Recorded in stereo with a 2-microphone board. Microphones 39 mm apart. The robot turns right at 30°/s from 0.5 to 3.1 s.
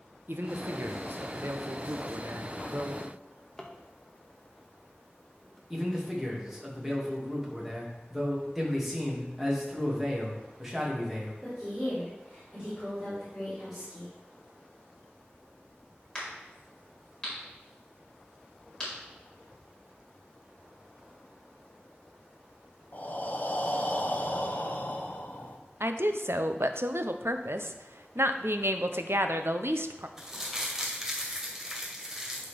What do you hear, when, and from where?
0.3 s a man speaking: 125° right, 0.9 m; by 3.0 s 50° right, 0.9 m
3.1 s a drawer: 10° left (ahead or behind), 0.9 m
5.7 s a man speaking: 10° right (ahead or behind), 2 m
11.4 s a woman speaking: centre (ahead or behind), 4 m
16.1 s a crack: 15° left (ahead or behind), 4 m
22.9 s breathing: 40° left (ahead or behind), 0.8 m
25.8 s a woman speaking: 85° right, 0.6 m
30.2 s crumpling: 15° right (ahead or behind), 1.9 m